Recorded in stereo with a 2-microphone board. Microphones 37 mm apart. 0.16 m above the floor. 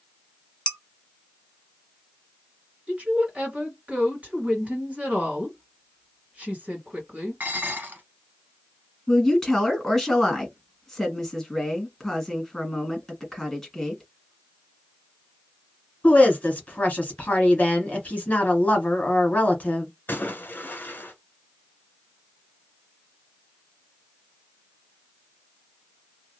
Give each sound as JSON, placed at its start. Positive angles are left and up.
{"t": 0.7, "sound": "dishes clattering", "side_deg": 25, "distance_m": 0.8}
{"t": 2.9, "sound": "a woman speaking", "side_deg": -40, "distance_m": 2.0}
{"t": 7.4, "sound": "dishes clattering", "side_deg": -50, "distance_m": 1.8}
{"t": 9.1, "sound": "a woman speaking", "side_deg": 10, "distance_m": 1.6}
{"t": 16.0, "sound": "a woman speaking", "side_deg": 35, "distance_m": 1.3}
{"t": 20.1, "sound": "a splash", "side_deg": 55, "distance_m": 1.2}